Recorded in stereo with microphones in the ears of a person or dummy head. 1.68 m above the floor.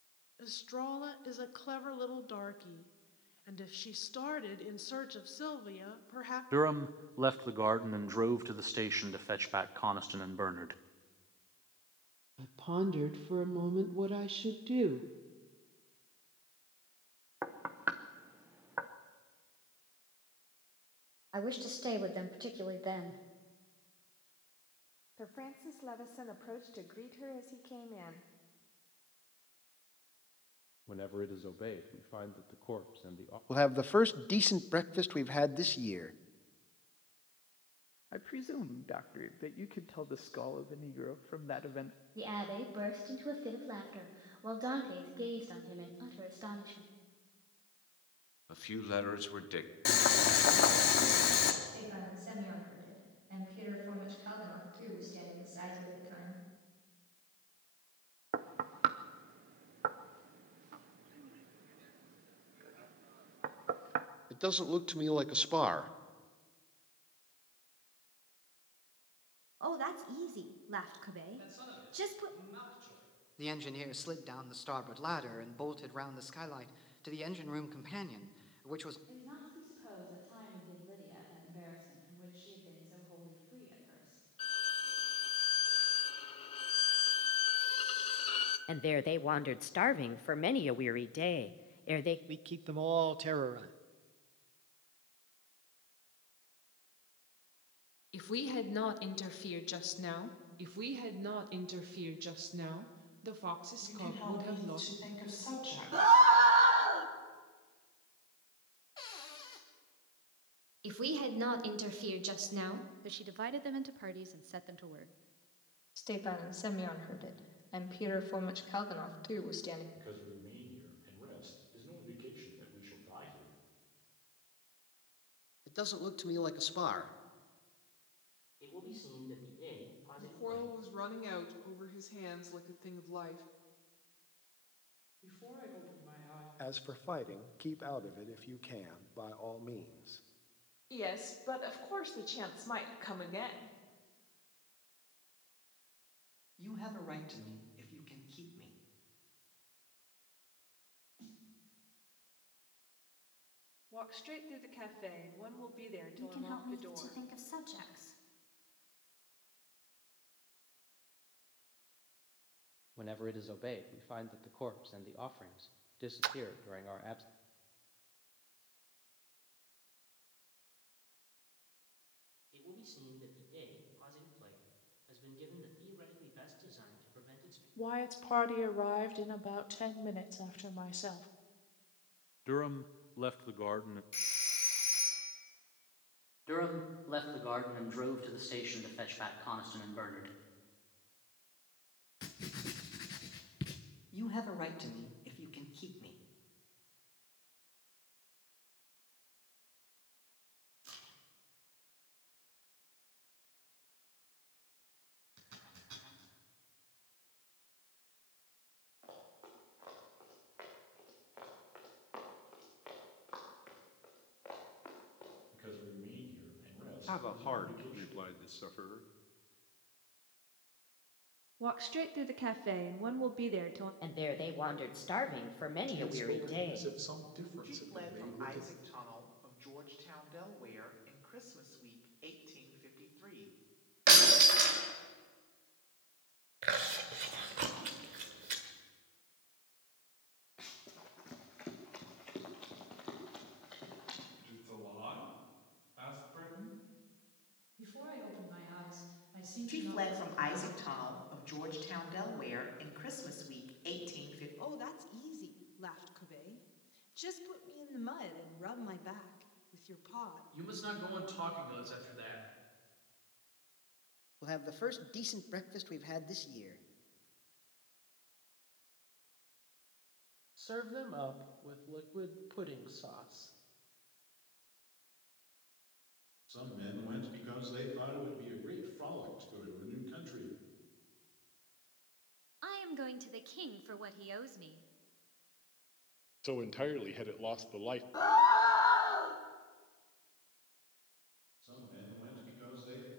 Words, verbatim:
Estralla is a clever little darky, and if she started in search of Sylvia, perhaps... Durham left the garden and drove to the station to fetch back Coniston and Bernard. I pondered for a moment what I should do. I wish to stay with them, particularly then. Sir Francis Levison approached to greet her as he came in. Whenever it is obeyed, we find that the corpse and the... We'll have the first decent breakfast we've had this year. I presume, Doctor, that you could tell the skull of the Negro from that event. The Abbé burst into a fit of laughter, while Dantes gazed on him in utter astonishment. A few letters were dictated. Stefan and Semyon printed, and Peter Fomitch Kalganov, too, standing beside him at the time. It doesn't look to me like a spar. Oh, that's easy, laughed Kobay. Just put... The engineer slid down the starboard ladder and bolted round the skylight to the engine room companion, which was... It is not to be supposed that time would give Lydia an embarrassment from which she had been so wholly free at first. And there they wandered starving for many a weary day, ere they... We keep them all terrorized. If we had not interfered just now, if we had not interfered just now, the Fox's cub would have lost... To think of such a... If we had not interfered just now... So she divided them into parties and set them to work. Stefan and Semyon heard it, and Peter Fomitch Kalganov, too, was standing. Because we remain here and rest is no indication that we shall die here. It doesn't look to me like a spar. It will be seen that the egg positive... The foil was running out over his hands like a thing of life. Before I open my eyes... As for fighting, keep out of it if you can, by all means. Yes, but of course the chance might come again. You have a right to me if you can keep me. Walk straight through the cafe. One will be there to unlock the door. You can help me to think of subjects. Whenever it is obeyed, we find that the corpse and the offerings disappear during our absence. It will be seen that the A positive plate has been given the theoretically best design to prevent its... Wyatt's party arrived in about ten minutes after myself. Durham left the garden... Durham left the garden and drove to the station to fetch back Coniston and Bernard. You have a right to me if you can keep me. Because we remain here and rest. Have a heart, replied the sufferer. Walk straight through the cafe, and one will be there till... And there they wandered starving for many a weary day. As if some difference she fled from Isaac Tunnel of Georgetown, Delaware, in Christmas week, eighteen fifty-three. It's a lie? asked Britton. Before I opened my eyes, I seemed to... She fled from Isaac Tunnel of Georgetown, Delaware, in Christmas week, eighteen fifty. Oh, that's easy, laughed Kobay. Just put me in the mud and rub my back with your paw. You must not go on talking to us after that. We'll have the first decent breakfast we've had this year. Serve them up with liquid pudding sauce. Some men went because they thought it would be a great frolic to go to a new country. I am going to the king for what he owes me. So entirely had it lost the life. Some men went because they...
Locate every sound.
0.4 s a woman speaking: 50° left (ahead or behind), 1.0 m
6.5 s a man speaking: 20° right (ahead or behind), 0.6 m
12.4 s a woman speaking: 30° right (ahead or behind), 0.7 m
17.4 s knocking: 15° right (ahead or behind), 0.9 m
21.3 s a woman speaking: 25° right (ahead or behind), 1.8 m
25.2 s a woman speaking: 15° left (ahead or behind), 1.0 m
30.9 s a man speaking: 20° left (ahead or behind), 0.5 m
33.5 s a man speaking: 10° left (ahead or behind), 0.5 m
38.1 s a man speaking: 30° left (ahead or behind), 0.5 m
42.1 s a woman speaking: 20° right (ahead or behind), 2.5 m
48.5 s a man speaking: 80° left, 1.5 m
49.9 s boiling: 40° left (ahead or behind), 1.8 m
51.6 s a woman speaking: 55° right (ahead or behind), 9 m
58.3 s knocking: 50° right (ahead or behind), 0.8 m
64.3 s a man speaking: 5° right (ahead or behind), 0.8 m
69.6 s a woman speaking: 70° right (ahead or behind), 1.6 m
71.3 s a man speaking: 65° right (ahead or behind), 8.5 m
73.4 s a man speaking: centre (ahead or behind), 1.2 m
79.1 s a woman speaking: 10° right (ahead or behind), 5 m
84.4 s a violin: 30° left (ahead or behind), 1.0 m
88.7 s a woman speaking: 35° left (ahead or behind), 0.6 m
92.3 s a man speaking: 40° right (ahead or behind), 0.6 m
98.1 s a woman speaking: 65° left (ahead or behind), 2.0 m
100.6 s a woman speaking: 55° right (ahead or behind), 1.3 m
103.8 s a woman speaking: 25° left (ahead or behind), 6.5 m
105.9 s a scream: 45° right (ahead or behind), 3 m
109.0 s a cupboard door: 25° left (ahead or behind), 1.9 m
110.8 s a woman speaking: 80° right, 1.8 m
113.0 s a woman speaking: 60° right (ahead or behind), 0.8 m
116.0 s a woman speaking: 20° left (ahead or behind), 2.5 m
119.9 s a man speaking: 25° right (ahead or behind), 5.5 m
125.7 s a man speaking: 60° left (ahead or behind), 1.4 m
128.6 s a man speaking: 20° left (ahead or behind), 6 m
130.2 s a woman speaking: 65° left (ahead or behind), 1.6 m
135.2 s a woman speaking: 5° right (ahead or behind), 4.5 m
136.6 s a man speaking: 10° left (ahead or behind), 1.1 m
140.9 s a woman speaking: 15° left (ahead or behind), 2.5 m
146.6 s a man speaking: centre (ahead or behind), 3.5 m
151.2 s a snare drum: 45° right (ahead or behind), 3 m
153.9 s a woman speaking: 5° right (ahead or behind), 3 m
156.2 s a woman speaking: 60° left (ahead or behind), 3 m
163.0 s a man speaking: 5° right (ahead or behind), 0.7 m
166.2 s a splash: 60° right (ahead or behind), 0.5 m
172.5 s a man speaking: 75° right (ahead or behind), 5 m
177.8 s a woman speaking: 35° left (ahead or behind), 1.2 m
182.5 s a man speaking: 35° left (ahead or behind), 0.5 m
184.1 s a phone ringing: 30° left (ahead or behind), 5 m
186.5 s a man speaking: 10° left (ahead or behind), 3 m
192.2 s writing: 15° left (ahead or behind), 0.8 m
194.1 s a man speaking: 30° left (ahead or behind), 2.5 m
200.8 s a crack: 80° right, 5 m
205.4 s a zipper: 70° right (ahead or behind), 5 m
209.0 s running footsteps: 30° right (ahead or behind), 7.5 m; by 215.4 s 15° left (ahead or behind), 7.5 m
215.5 s a man speaking: 15° right (ahead or behind), 8.5 m
217.1 s a man speaking: 30° left (ahead or behind), 1.3 m
221.6 s a woman speaking: 70° right (ahead or behind), 0.9 m
224.0 s a woman speaking: 20° left (ahead or behind), 1.8 m
225.9 s a man speaking: 65° right (ahead or behind), 3 m
227.6 s a woman speaking: 15° right (ahead or behind), 3.5 m
234.1 s breaking glass: 60° right (ahead or behind), 6 m
236.6 s chewing: 45° right (ahead or behind), 1.8 m
240.6 s running footsteps: centre (ahead or behind), 1.7 m; by 244.3 s 5° left (ahead or behind), 5 m
244.4 s a man speaking: 45° right (ahead or behind), 10 m
247.8 s a woman speaking: 70° right (ahead or behind), 8 m
249.7 s a woman speaking: 45° left (ahead or behind), 3.5 m
254.6 s a woman speaking: 55° left (ahead or behind), 2.5 m
260.5 s a man speaking: 85° right, 5.5 m
264.4 s a man speaking: 50° left (ahead or behind), 1.3 m
270.6 s a woman speaking: 25° right (ahead or behind), 1.6 m
276.5 s a man speaking: 70° right (ahead or behind), 6 m
282.6 s a woman speaking: 75° right (ahead or behind), 1.2 m
286.4 s a man speaking: 5° left (ahead or behind), 1.0 m
288.1 s a scream: 20° left (ahead or behind), 2.5 m
291.6 s a man speaking: 55° right (ahead or behind), 7.5 m